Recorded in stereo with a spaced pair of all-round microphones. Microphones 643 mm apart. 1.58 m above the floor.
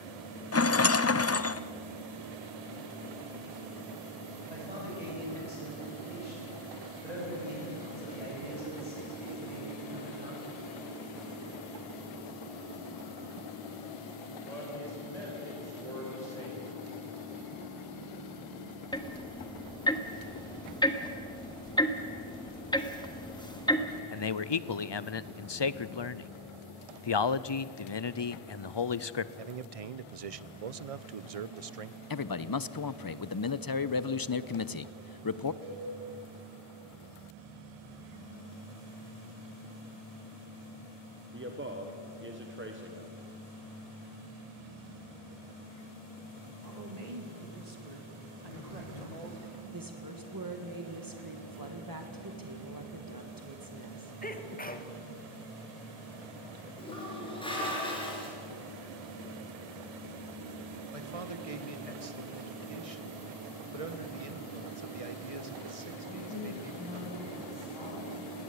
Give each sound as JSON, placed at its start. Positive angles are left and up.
{"t": 0.5, "sound": "a rattle", "side_deg": 25, "distance_m": 0.5}
{"t": 4.5, "sound": "a man speaking", "side_deg": -85, "distance_m": 8.0}
{"t": 14.5, "sound": "a man speaking", "side_deg": -75, "distance_m": 6.0}
{"t": 18.9, "sound": "ticking", "side_deg": 5, "distance_m": 1.2}
{"t": 24.1, "sound": "a man speaking", "side_deg": 45, "distance_m": 0.6}
{"t": 29.4, "sound": "a man speaking", "side_deg": -60, "distance_m": 0.7}
{"t": 32.1, "sound": "a man speaking", "side_deg": 35, "distance_m": 0.6}
{"t": 35.6, "sound": "a cowbell", "side_deg": 80, "distance_m": 5.0}
{"t": 41.3, "sound": "a man speaking", "side_deg": -20, "distance_m": 1.3}
{"t": 46.6, "sound": "a woman speaking", "side_deg": -80, "distance_m": 2.5}
{"t": 48.4, "sound": "a drawer", "side_deg": 75, "distance_m": 6.5}
{"t": 49.7, "sound": "a woman speaking", "side_deg": -30, "distance_m": 1.6}
{"t": 54.2, "sound": "a sneeze", "side_deg": 15, "distance_m": 1.8}
{"t": 56.8, "sound": "a toilet flushing", "side_deg": 10, "distance_m": 5.0}
{"t": 60.9, "sound": "a man speaking", "side_deg": -60, "distance_m": 1.5}
{"t": 66.0, "sound": "a woman speaking", "side_deg": 40, "distance_m": 5.0}